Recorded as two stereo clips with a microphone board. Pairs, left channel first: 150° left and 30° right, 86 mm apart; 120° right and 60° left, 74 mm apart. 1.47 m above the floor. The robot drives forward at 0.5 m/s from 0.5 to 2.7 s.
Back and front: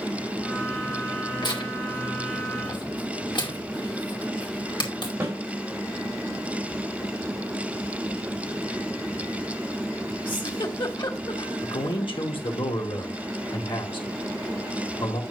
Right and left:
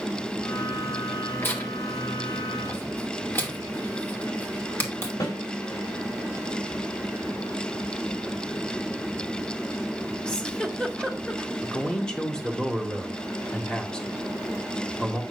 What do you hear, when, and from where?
1.4 s tearing paper: straight behind, 1.9 m
5.2 s a snare drum: 90° right, 3.5 m
10.3 s a giggle: 165° left, 1.7 m
11.6 s a man speaking: 160° left, 1.7 m